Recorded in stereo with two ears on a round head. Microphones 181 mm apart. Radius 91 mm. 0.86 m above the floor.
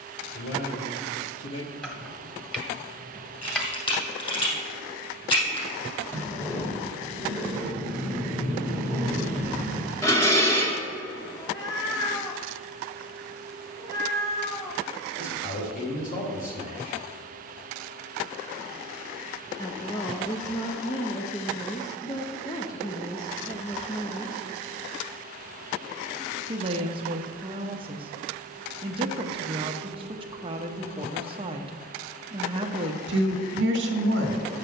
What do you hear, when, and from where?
0.3 s a man speaking: 65° left (ahead or behind), 3 m; by 1.7 s 15° left (ahead or behind), 1.2 m
1.8 s chopping: 5° left (ahead or behind), 1.4 m
3.4 s a camera shutter: 25° left (ahead or behind), 4 m
6.1 s a sliding door: 10° left (ahead or behind), 1.5 m
10.0 s dishes clattering: 15° left (ahead or behind), 1.1 m
11.4 s a cat meowing: 20° left (ahead or behind), 1.5 m
15.2 s a man speaking: 45° left (ahead or behind), 3.5 m
19.6 s a woman speaking: 20° left (ahead or behind), 0.8 m
26.5 s a woman speaking: 25° right (ahead or behind), 0.9 m
33.1 s a woman speaking: 60° right (ahead or behind), 1.6 m